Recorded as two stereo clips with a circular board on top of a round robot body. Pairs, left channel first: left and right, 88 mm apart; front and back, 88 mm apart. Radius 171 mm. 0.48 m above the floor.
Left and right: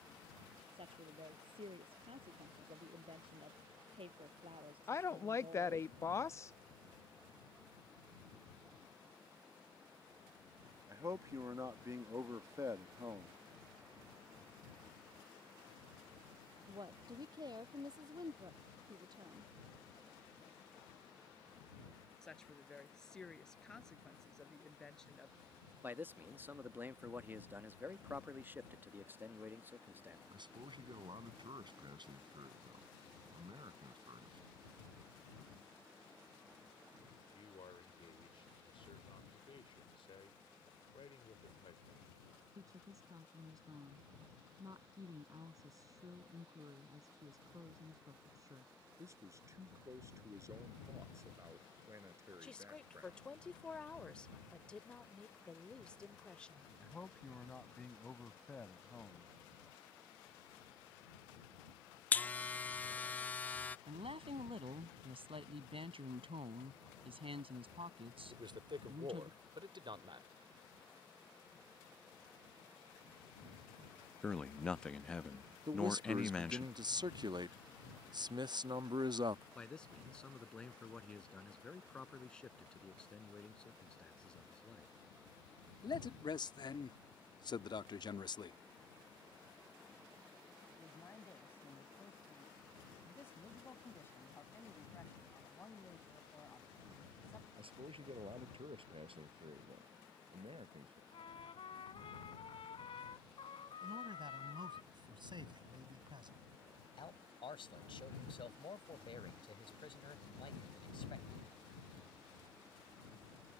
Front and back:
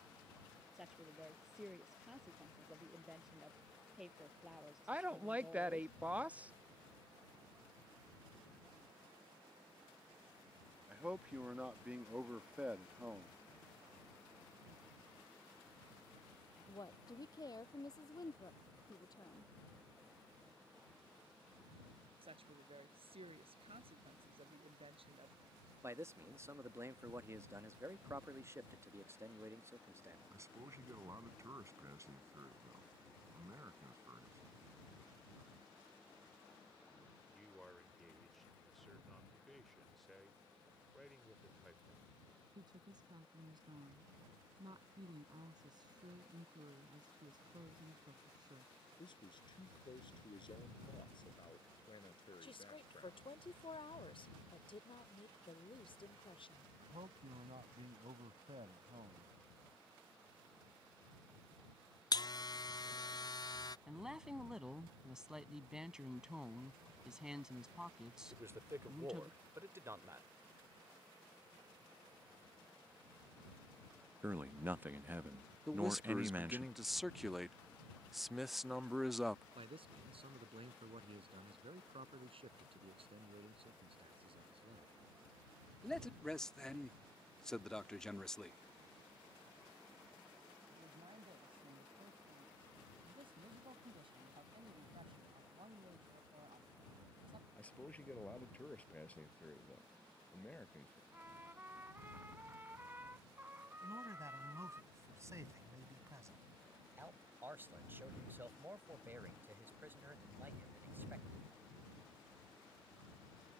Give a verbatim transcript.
Such were the very serious consequences of the invention of paper flowers. I don't like that, Ape Boss. I hope you are not being overfed at home. What do we care for Missus Winthrop? He returned. Such were the very serious consequences of the invention of... By this means, some of the blame for what he has done is very properly shifted to the extenuating circumstance. I suppose you get a lot of tourists passing through, though. Americans, for instance. You are engaged in a certain occupation, say, writing with a typewriter. He took his cup and was gone, not heeding Alice's shrill inquiry as to his clothes and his buckled shirt. This was too close to his own thoughts about planetary She background. Scraped for twenty-four hours, but did not make the least impression. I hope you are not being overfed at home. And laughing a little, in a slightly bantering tone, his hands in his pockets... It was the thick of war, but it did not matter. Surely nothing in heaven, the nor any mansion. Beginning to circulate. Smith's number is up. By this means, some of the blame for what he has done is very properly shifted to the extenuating circumstances of his life. Let it rest, then, said the doctor generously. I suppose you get a lot of tourists passing through, though. Americans. In order that a motive for saving may be present, Alp Arslan showed himself more forbearing to his prisoner than might have been expected.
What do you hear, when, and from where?
0.7 s a woman speaking: 95° right
4.9 s a woman speaking: 115° left
10.9 s a man speaking: 110° right
16.7 s a woman speaking: 45° right
22.2 s a woman speaking: 175° left
25.8 s a man speaking: 145° right
30.3 s a man speaking: 125° right
37.3 s a man speaking: 90° left
42.5 s a woman speaking: 140° right
49.0 s a man speaking: 35° right
52.4 s a woman speaking: 10° left
56.8 s a man speaking: 170° left
62.1 s a buzzer: 20° left
63.9 s a woman speaking: 100° right
68.3 s a man speaking: 120° right
74.2 s a man speaking: 155° left
75.7 s a man speaking: 95° right
79.5 s a man speaking: 170° left
85.8 s a man speaking: 80° left
90.7 s a man speaking: 155° left
97.5 s a man speaking: 75° right
101.1 s a trumpet: 110° left
103.8 s a man speaking: 125° right
107.0 s a man speaking: 110° left